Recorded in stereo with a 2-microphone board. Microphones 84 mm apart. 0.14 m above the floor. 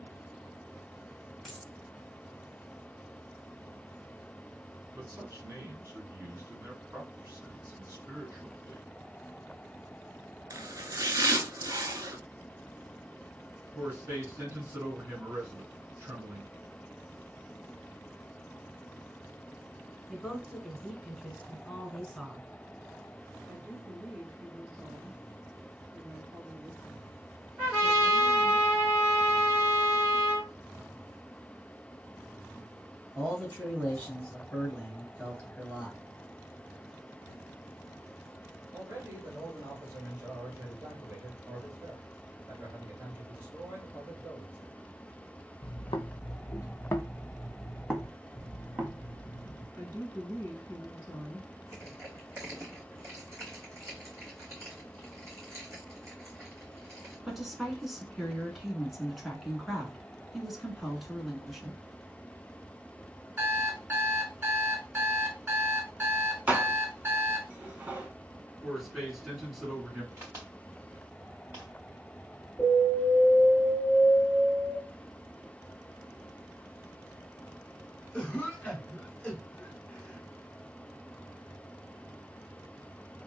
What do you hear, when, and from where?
1.4 s a dropped coin: centre (ahead or behind), 1.1 m
4.9 s a man speaking: 35° right (ahead or behind), 1.9 m
10.5 s chopping: 50° right (ahead or behind), 0.6 m
13.8 s a man speaking: 30° right (ahead or behind), 1.7 m
20.1 s a woman speaking: centre (ahead or behind), 1.2 m
23.5 s a woman speaking: 15° right (ahead or behind), 2.5 m
27.6 s a trumpet: 15° right (ahead or behind), 2 m
33.1 s a man speaking: 15° left (ahead or behind), 1.8 m
38.7 s a man speaking: 30° right (ahead or behind), 2.5 m
45.6 s footsteps: 85° left, 0.7 m; by 49.7 s 15° right (ahead or behind), 2.0 m
49.8 s a woman speaking: 20° left (ahead or behind), 1.3 m
51.7 s crushing: 35° right (ahead or behind), 2 m
57.3 s a woman speaking: centre (ahead or behind), 1.2 m
63.4 s an alarm clock: 25° right (ahead or behind), 1.0 m
66.5 s dishes clattering: 20° right (ahead or behind), 0.8 m
68.6 s a man speaking: 5° right (ahead or behind), 1.5 m
70.2 s a crack: 30° right (ahead or behind), 3 m
72.6 s an alarm: 15° left (ahead or behind), 2 m
78.1 s a cough: 15° left (ahead or behind), 1.4 m